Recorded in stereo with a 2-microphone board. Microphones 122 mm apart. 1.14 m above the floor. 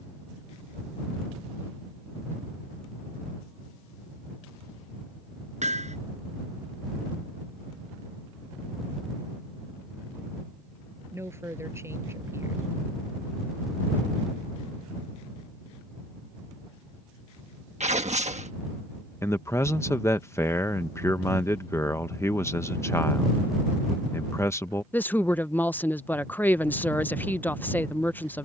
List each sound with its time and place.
5.6 s hammering: 75° right (ahead or behind)
11.1 s a woman speaking: 20° right (ahead or behind)
17.8 s tearing paper: 70° right (ahead or behind)
19.2 s a man speaking: 25° left (ahead or behind)
24.9 s a woman speaking: 15° left (ahead or behind)